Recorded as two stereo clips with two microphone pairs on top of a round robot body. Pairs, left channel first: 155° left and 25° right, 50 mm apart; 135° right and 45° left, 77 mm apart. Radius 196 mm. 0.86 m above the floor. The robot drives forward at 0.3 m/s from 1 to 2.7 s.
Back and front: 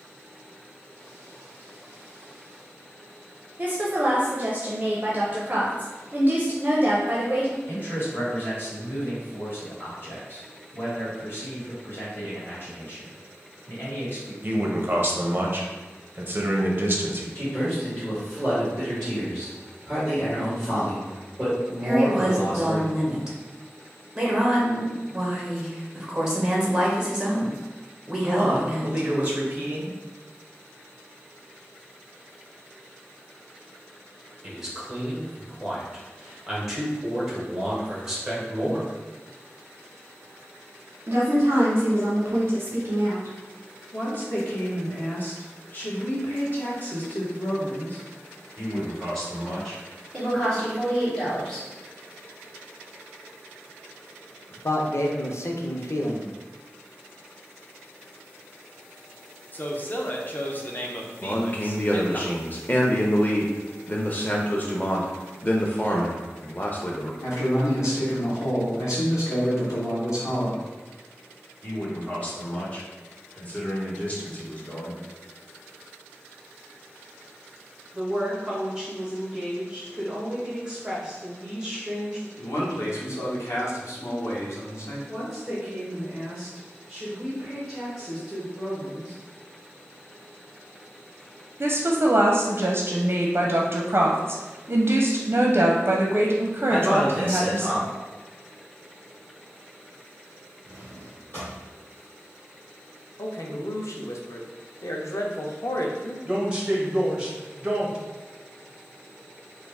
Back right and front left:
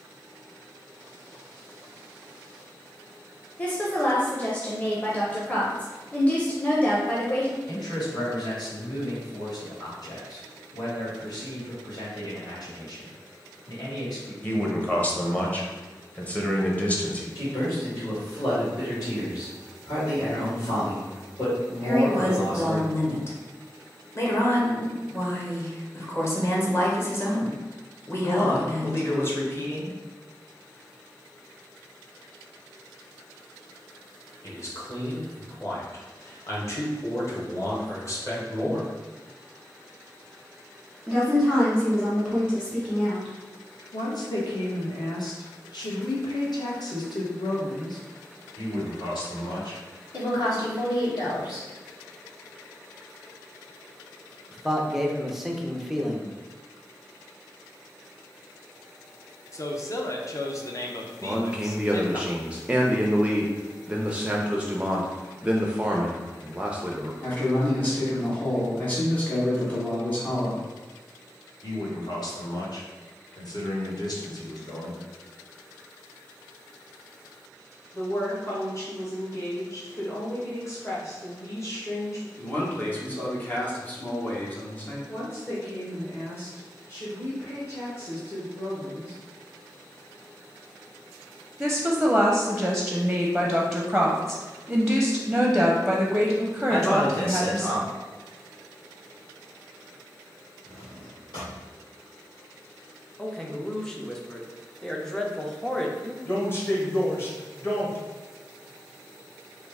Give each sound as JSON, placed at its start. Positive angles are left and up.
{"t": 3.6, "sound": "a woman speaking", "azimuth_deg": -60, "distance_m": 0.7}
{"t": 7.7, "sound": "a man speaking", "azimuth_deg": -155, "distance_m": 1.6}
{"t": 14.4, "sound": "a man speaking", "azimuth_deg": -60, "distance_m": 0.7}
{"t": 17.4, "sound": "a man speaking", "azimuth_deg": -115, "distance_m": 1.9}
{"t": 21.8, "sound": "a woman speaking", "azimuth_deg": -90, "distance_m": 1.1}
{"t": 28.2, "sound": "a man speaking", "azimuth_deg": -75, "distance_m": 0.9}
{"t": 34.4, "sound": "a man speaking", "azimuth_deg": -95, "distance_m": 1.3}
{"t": 41.1, "sound": "a woman speaking", "azimuth_deg": -55, "distance_m": 1.2}
{"t": 43.9, "sound": "a woman speaking", "azimuth_deg": -150, "distance_m": 1.1}
{"t": 48.5, "sound": "a man speaking", "azimuth_deg": -115, "distance_m": 1.9}
{"t": 50.1, "sound": "a woman speaking", "azimuth_deg": -125, "distance_m": 1.6}
{"t": 54.5, "sound": "a man speaking", "azimuth_deg": 130, "distance_m": 0.5}
{"t": 59.5, "sound": "a man speaking", "azimuth_deg": -155, "distance_m": 0.7}
{"t": 61.2, "sound": "a man speaking", "azimuth_deg": 105, "distance_m": 0.6}
{"t": 67.2, "sound": "a man speaking", "azimuth_deg": 155, "distance_m": 1.5}
{"t": 71.6, "sound": "a man speaking", "azimuth_deg": -140, "distance_m": 1.2}
{"t": 77.9, "sound": "a woman speaking", "azimuth_deg": -90, "distance_m": 1.2}
{"t": 82.4, "sound": "a man speaking", "azimuth_deg": 160, "distance_m": 1.1}
{"t": 85.1, "sound": "a woman speaking", "azimuth_deg": -95, "distance_m": 1.1}
{"t": 91.6, "sound": "a woman speaking", "azimuth_deg": -35, "distance_m": 0.6}
{"t": 96.7, "sound": "a man speaking", "azimuth_deg": -70, "distance_m": 1.9}
{"t": 100.6, "sound": "a drawer", "azimuth_deg": -150, "distance_m": 0.9}
{"t": 103.2, "sound": "a man speaking", "azimuth_deg": 140, "distance_m": 0.6}
{"t": 106.2, "sound": "a man speaking", "azimuth_deg": -80, "distance_m": 1.2}